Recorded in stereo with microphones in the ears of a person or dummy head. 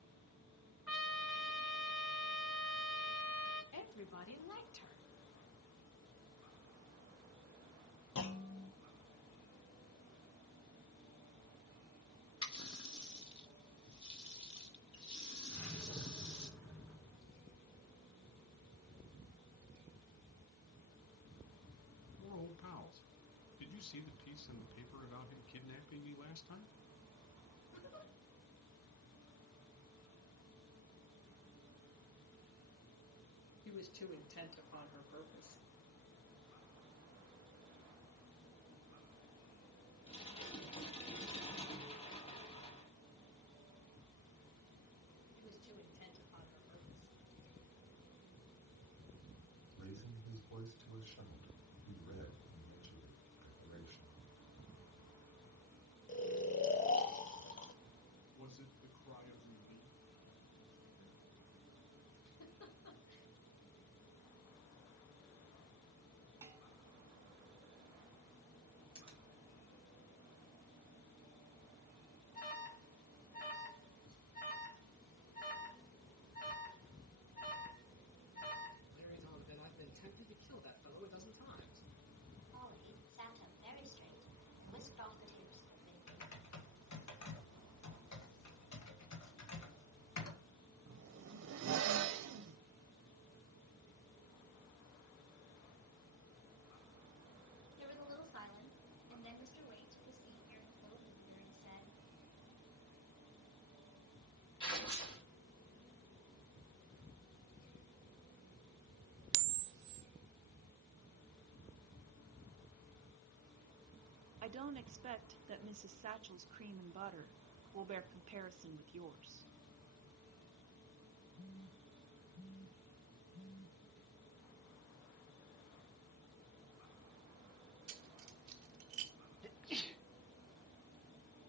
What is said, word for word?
Everybody liked her. We're old pals. Did you see the piece in the paper about him kidnapping me last time? He was too intent upon her purpose. He was too intent upon her purpose. Raising his voice to a shout, he read the Nature Declaration. Was it the cry of relief? I've been tempted to kill that fellow a dozen times. Ollie sat up very straight and whisked off the tips of the There was a little silence, and then Mister Waite, his figure full of eagerness, said, I don't expect that Missus Satchel's cream and butter will bear comparison with yours.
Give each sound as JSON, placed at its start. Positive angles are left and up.
{"t": 0.9, "sound": "a trumpet", "side_deg": 0, "distance_m": 2.0}
{"t": 3.7, "sound": "a woman speaking", "side_deg": 85, "distance_m": 1.3}
{"t": 8.2, "sound": "a clunk", "side_deg": 60, "distance_m": 1.0}
{"t": 12.4, "sound": "a running tap", "side_deg": 25, "distance_m": 0.6}
{"t": 15.5, "sound": "a whoosh", "side_deg": 10, "distance_m": 2.5}
{"t": 22.2, "sound": "a man speaking", "side_deg": 75, "distance_m": 0.8}
{"t": 27.7, "sound": "a giggle", "side_deg": 75, "distance_m": 2.5}
{"t": 33.6, "sound": "a woman speaking", "side_deg": 70, "distance_m": 2.5}
{"t": 40.1, "sound": "dishes clattering", "side_deg": 30, "distance_m": 1.2}
{"t": 45.4, "sound": "a woman speaking", "side_deg": 80, "distance_m": 4.0}
{"t": 49.8, "sound": "a man speaking", "side_deg": 70, "distance_m": 3.5}
{"t": 56.1, "sound": "snoring", "side_deg": 35, "distance_m": 0.8}
{"t": 58.3, "sound": "a man speaking", "side_deg": 85, "distance_m": 2.0}
{"t": 62.1, "sound": "a giggle", "side_deg": 75, "distance_m": 2.5}
{"t": 66.4, "sound": "dishes clattering", "side_deg": -20, "distance_m": 3.0}
{"t": 69.0, "sound": "a finger snap", "side_deg": 25, "distance_m": 1.9}
{"t": 72.3, "sound": "an alarm", "side_deg": 40, "distance_m": 1.6}
{"t": 78.9, "sound": "a man speaking", "side_deg": 60, "distance_m": 2.5}
{"t": 82.5, "sound": "a woman speaking", "side_deg": 65, "distance_m": 4.5}
{"t": 86.1, "sound": "typing on a keyboard", "side_deg": 80, "distance_m": 1.6}
{"t": 90.9, "sound": "a zipper", "side_deg": -65, "distance_m": 0.7}
{"t": 97.8, "sound": "a woman speaking", "side_deg": 80, "distance_m": 3.0}
{"t": 104.6, "sound": "tearing paper", "side_deg": 25, "distance_m": 2.5}
{"t": 109.3, "sound": "a camera shutter", "side_deg": -65, "distance_m": 0.5}
{"t": 114.4, "sound": "a woman speaking", "side_deg": -35, "distance_m": 0.6}
{"t": 121.3, "sound": "a phone buzzing", "side_deg": 30, "distance_m": 1.3}
{"t": 127.9, "sound": "keys jangling", "side_deg": -35, "distance_m": 0.6}
{"t": 129.4, "sound": "a sneeze", "side_deg": 0, "distance_m": 0.8}